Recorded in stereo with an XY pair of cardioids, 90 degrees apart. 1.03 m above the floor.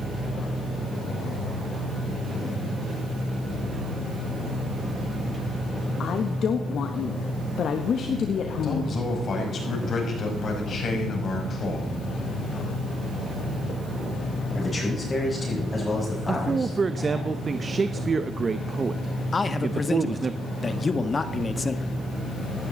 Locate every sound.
6.0 s a woman speaking: 65° left, 1.3 m
8.6 s a man speaking: 50° left, 6 m
14.6 s a man speaking: 25° left, 6 m
16.3 s a man speaking: 40° right, 0.7 m
19.3 s a man speaking: 30° left, 1.5 m